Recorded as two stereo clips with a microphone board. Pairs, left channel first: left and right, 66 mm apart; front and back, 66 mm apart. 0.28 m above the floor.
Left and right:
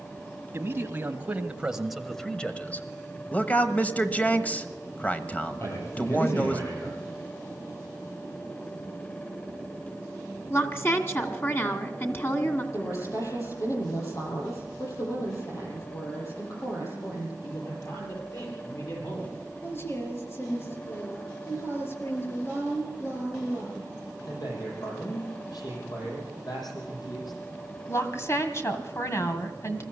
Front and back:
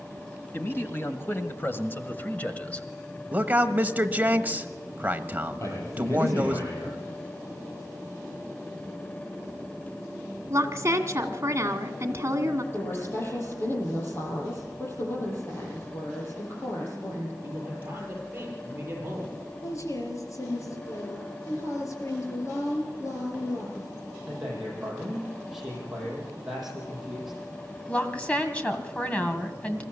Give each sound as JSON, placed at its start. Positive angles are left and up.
{"t": 0.5, "sound": "a man speaking", "azimuth_deg": -45, "distance_m": 1.9}
{"t": 3.3, "sound": "a man speaking", "azimuth_deg": 140, "distance_m": 1.1}
{"t": 5.6, "sound": "a man speaking", "azimuth_deg": 40, "distance_m": 8.5}
{"t": 10.5, "sound": "a woman speaking", "azimuth_deg": 140, "distance_m": 2.0}
{"t": 12.7, "sound": "a woman speaking", "azimuth_deg": 50, "distance_m": 7.5}
{"t": 17.4, "sound": "a man speaking", "azimuth_deg": 120, "distance_m": 8.0}
{"t": 19.6, "sound": "a woman speaking", "azimuth_deg": 35, "distance_m": 5.0}
{"t": 24.3, "sound": "a man speaking", "azimuth_deg": 95, "distance_m": 8.5}
{"t": 27.9, "sound": "a woman speaking", "azimuth_deg": 65, "distance_m": 2.0}